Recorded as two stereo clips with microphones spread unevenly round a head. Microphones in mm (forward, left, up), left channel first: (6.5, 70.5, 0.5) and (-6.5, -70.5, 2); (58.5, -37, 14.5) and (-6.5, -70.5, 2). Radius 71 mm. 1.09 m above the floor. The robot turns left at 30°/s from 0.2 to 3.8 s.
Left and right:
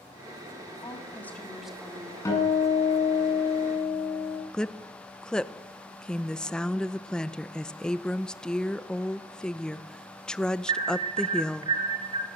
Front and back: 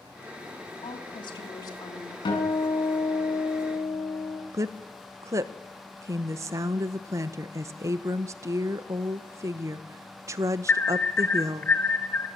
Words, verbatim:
Clip, clip came the sound of the planter as Abram's dear old figure trudged up the hill.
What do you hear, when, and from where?
0.8 s a woman speaking: 20° left, 2.5 m; by 2.1 s 20° right, 2.5 m
2.2 s a guitar: 15° left, 8.5 m; by 4.4 s 35° right, 8.5 m
4.5 s a woman speaking: 165° left, 0.7 m
10.7 s an alarm: 35° right, 2.5 m